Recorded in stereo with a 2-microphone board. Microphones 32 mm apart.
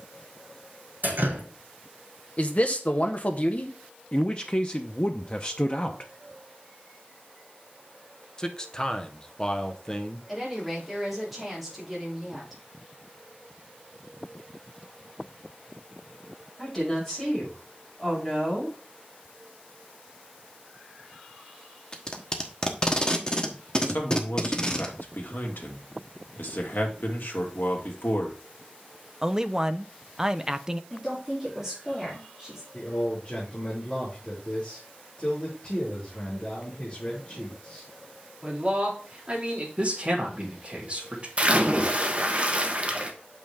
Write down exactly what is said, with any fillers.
Is this the wonderful beauty? In which case it wouldn't have stood out. Six times, vile thing. At any rate, there is a chance to get him yet. I did not see you. Oh, no? Someone was, in fact, behind him, as there had been a short while before. Only one. I'm acting. I don't think it was fair. She's... The old gentleman laughed at this, till the tears ran down his red cheeks. When law, I mean, this cannot be the case. For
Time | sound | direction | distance
1.0 | dripping | 80° right | 2.0 m
2.4 | a man speaking | 45° left (ahead or behind) | 1.1 m
4.1 | a man speaking | 35° left (ahead or behind) | 0.6 m
8.4 | a man speaking | 25° left (ahead or behind) | 0.9 m
10.3 | a woman speaking | 5° right (ahead or behind) | 3 m
16.6 | a woman speaking | 15° left (ahead or behind) | 5.5 m
21.9 | tape being pulled | 25° left (ahead or behind) | 1.1 m
23.9 | a man speaking | 85° left | 1.9 m
29.2 | a man speaking | 15° right (ahead or behind) | 0.6 m
30.9 | a woman speaking | 10° right (ahead or behind) | 3 m
32.7 | a man speaking | 40° left (ahead or behind) | 4.5 m
38.4 | a man speaking | 30° right (ahead or behind) | 2.5 m
39.8 | a man speaking | 35° right (ahead or behind) | 3 m
41.4 | a splash | 35° right (ahead or behind) | 1.0 m